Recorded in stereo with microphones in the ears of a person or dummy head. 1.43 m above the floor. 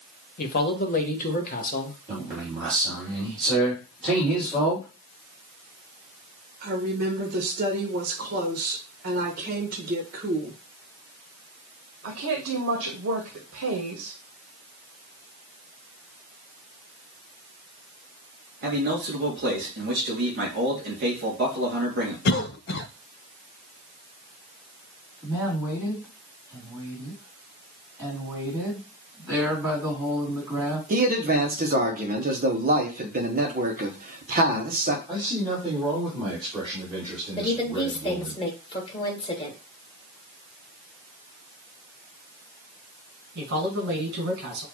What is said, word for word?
He followed the lady to her castle. Don't blame my son any, sir. 'Tain't his fault. I remember the study was close, and I came to get cool. I can't do much work that pays. Having no suitable place in which to leave my old and faithful buffalo hunter Brigham. The man waited and waited and waited there by the hole in the ground. He had advanced his argument as though life had been a network of paths. I see nothing wrong with my expression of interest in but this. But even these things woman. Make for coincidence. He followed the lady to her castle.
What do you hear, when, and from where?
0.4 s a man speaking: 45° left (ahead or behind), 1.1 m
2.1 s a man speaking: 25° right (ahead or behind), 2.5 m
6.6 s a woman speaking: 50° right (ahead or behind), 1.4 m
12.0 s a woman speaking: 70° right (ahead or behind), 1.0 m
18.6 s a man speaking: 55° right (ahead or behind), 2.5 m
22.3 s a cough: 55° left (ahead or behind), 0.5 m
25.2 s a woman speaking: 15° right (ahead or behind), 2.5 m
30.9 s a man speaking: 45° right (ahead or behind), 0.9 m
35.1 s a man speaking: 25° right (ahead or behind), 2.5 m
37.4 s a woman speaking: 25° left (ahead or behind), 1.6 m
43.4 s a man speaking: 55° right (ahead or behind), 1.9 m